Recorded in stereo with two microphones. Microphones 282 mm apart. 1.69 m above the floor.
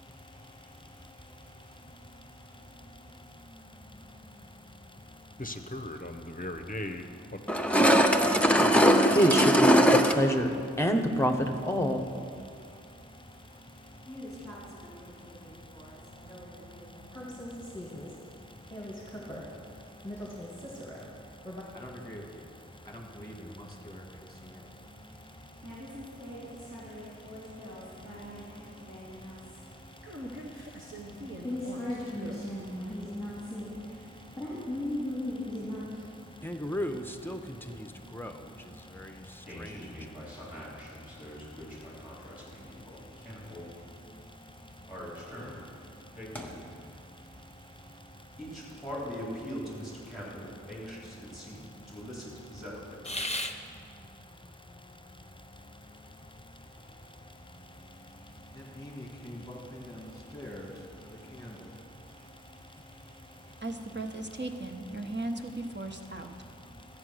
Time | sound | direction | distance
5.4 | a man speaking | 30° left (ahead or behind) | 0.7 m
7.5 | crushing | 5° left (ahead or behind) | 0.6 m
9.2 | a woman speaking | 10° left (ahead or behind) | 0.9 m
14.1 | a woman speaking | centre (ahead or behind) | 4 m
17.1 | a woman speaking | 15° left (ahead or behind) | 1.5 m
21.7 | a man speaking | 15° left (ahead or behind) | 2 m
25.6 | a woman speaking | 80° right | 3.5 m
30.0 | a woman speaking | 45° right (ahead or behind) | 1.1 m
31.4 | a woman speaking | centre (ahead or behind) | 3 m
36.4 | a man speaking | 10° left (ahead or behind) | 0.6 m
39.5 | a man speaking | 5° right (ahead or behind) | 4.5 m
46.4 | a thud | 5° left (ahead or behind) | 1.3 m
48.4 | a man speaking | centre (ahead or behind) | 3.5 m
53.0 | a hiss | 25° left (ahead or behind) | 0.6 m
58.5 | a man speaking | 10° left (ahead or behind) | 2.0 m
63.6 | a woman speaking | 40° right (ahead or behind) | 0.8 m